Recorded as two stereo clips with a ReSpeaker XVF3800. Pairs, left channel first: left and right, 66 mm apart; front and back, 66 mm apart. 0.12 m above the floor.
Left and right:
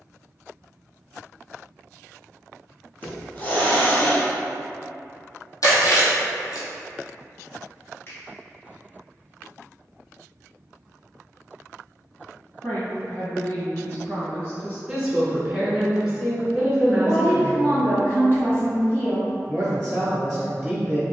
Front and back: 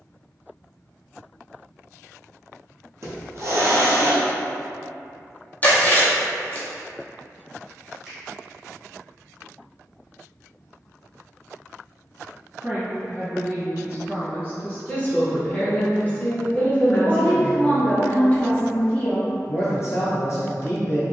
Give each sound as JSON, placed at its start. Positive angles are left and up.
{"t": 3.0, "sound": "a hiss", "azimuth_deg": 150, "distance_m": 0.9}
{"t": 5.6, "sound": "chewing", "azimuth_deg": 60, "distance_m": 1.0}
{"t": 8.1, "sound": "a finger snap", "azimuth_deg": 95, "distance_m": 1.9}
{"t": 12.6, "sound": "a woman speaking", "azimuth_deg": 125, "distance_m": 1.7}
{"t": 14.9, "sound": "a woman speaking", "azimuth_deg": -20, "distance_m": 1.2}
{"t": 17.0, "sound": "a woman speaking", "azimuth_deg": 55, "distance_m": 2.0}
{"t": 19.5, "sound": "a man speaking", "azimuth_deg": -15, "distance_m": 1.5}